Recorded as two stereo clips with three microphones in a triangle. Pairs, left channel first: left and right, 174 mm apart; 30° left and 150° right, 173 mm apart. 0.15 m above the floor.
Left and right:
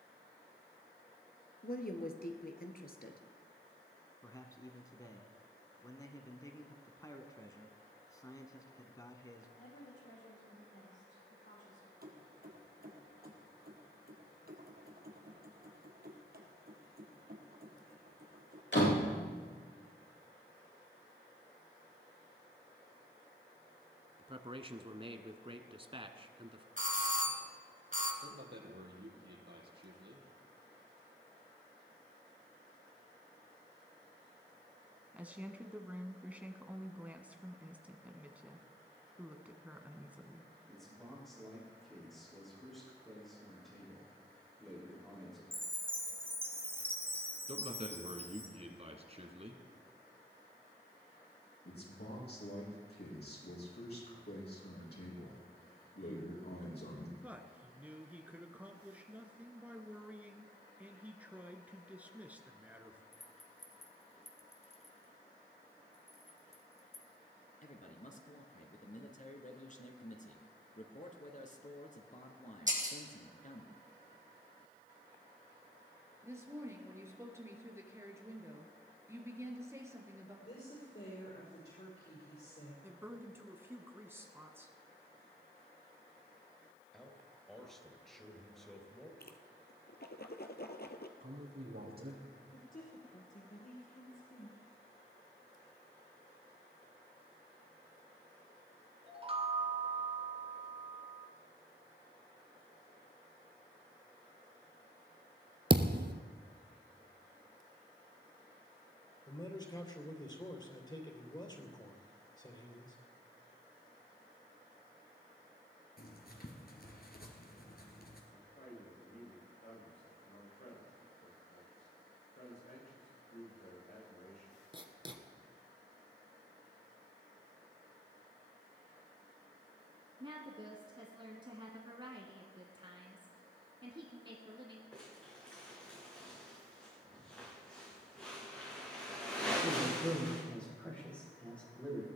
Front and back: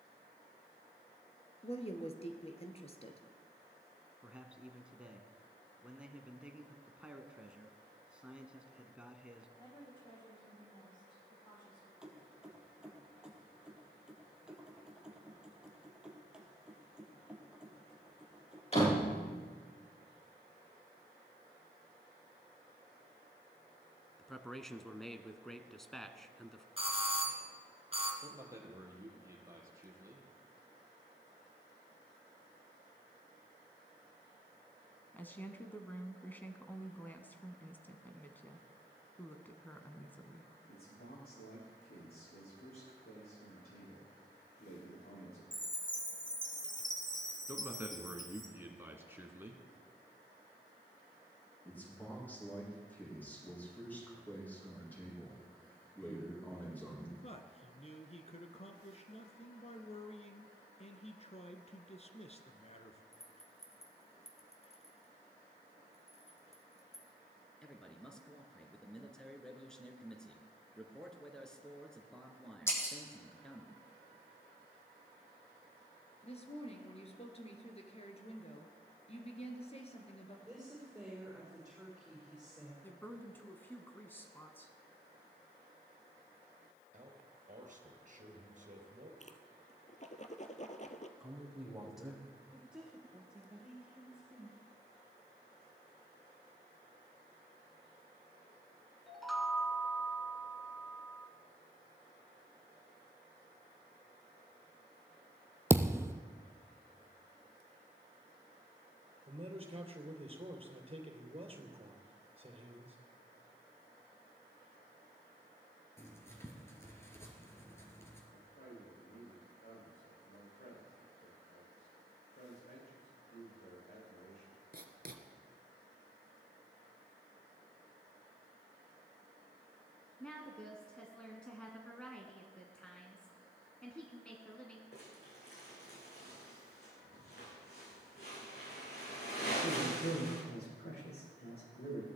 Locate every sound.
1.6 s a woman speaking: 75° left, 2 m
4.2 s a man speaking: 135° left, 1.4 m
9.6 s a woman speaking: 90° left, 8.5 m
12.0 s keys jangling: 65° right, 3 m
18.7 s a door slam: 85° left, 6.5 m
24.2 s a man speaking: 60° right, 1.2 m
26.8 s a doorbell: 105° right, 2.5 m
28.2 s a man speaking: 80° right, 4 m
35.1 s a woman speaking: 25° right, 1.3 m
40.7 s a man speaking: straight ahead, 9 m
45.5 s a chime: 15° right, 3 m
47.5 s a man speaking: 80° right, 2.0 m
51.6 s a man speaking: 110° left, 7.5 m
57.2 s a man speaking: 10° right, 1.7 m
63.1 s a rattle: 65° left, 1.5 m
67.6 s a man speaking: 115° left, 2 m
72.7 s breaking glass: 45° right, 4.5 m
76.2 s a woman speaking: 20° right, 3 m
80.5 s a woman speaking: 125° left, 6 m
82.8 s a woman speaking: 35° right, 1.5 m
86.9 s a man speaking: 175° left, 3 m
89.2 s a whoosh: 75° left, 1.5 m
91.2 s a man speaking: 65° right, 6 m
92.5 s a woman speaking: 125° left, 3.5 m
99.1 s a chime: 60° right, 1.2 m
105.7 s a thud: 75° right, 0.9 m
109.3 s a man speaking: 155° left, 3 m
116.0 s writing: 105° left, 3 m
118.3 s a man speaking: 55° left, 9 m
124.7 s writing: 145° right, 1.7 m
130.2 s a woman speaking: 50° right, 1.7 m
134.9 s crumpling: 5° left, 7.5 m
139.6 s a man speaking: 5° left, 9 m